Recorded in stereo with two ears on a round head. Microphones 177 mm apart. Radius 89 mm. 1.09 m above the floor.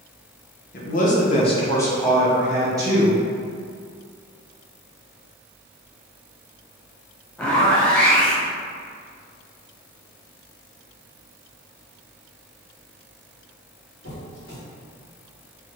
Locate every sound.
0.7 s a man speaking: 45° left (ahead or behind), 0.8 m; by 3.2 s 25° right (ahead or behind), 0.9 m
7.4 s a zipper: 5° left (ahead or behind), 0.7 m
14.0 s a squeak: 60° left (ahead or behind), 1.6 m